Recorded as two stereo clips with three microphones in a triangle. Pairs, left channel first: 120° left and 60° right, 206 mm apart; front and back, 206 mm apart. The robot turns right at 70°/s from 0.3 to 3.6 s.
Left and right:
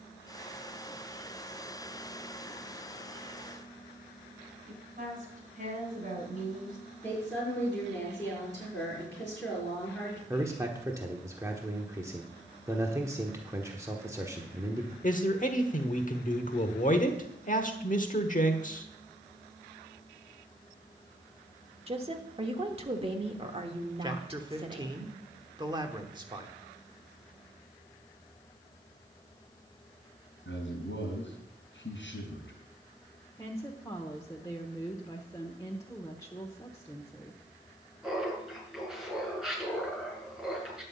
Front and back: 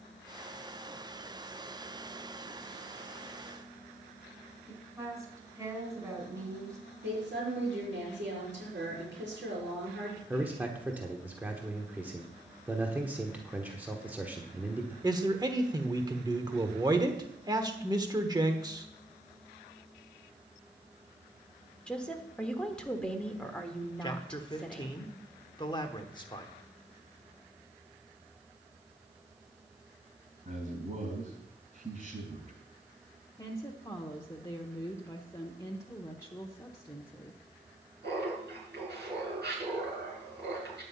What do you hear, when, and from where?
4.7 s a woman speaking: 105° right, 3.5 m
7.0 s a woman speaking: 150° right, 6 m
10.3 s a man speaking: 110° right, 1.2 m
15.0 s a man speaking: 120° left, 1.1 m
21.9 s a woman speaking: 80° right, 1.3 m
24.0 s a man speaking: 25° right, 1.1 m
30.4 s a man speaking: 130° left, 3.5 m
33.4 s a woman speaking: 60° left, 1.0 m
38.0 s laughter: 150° right, 5 m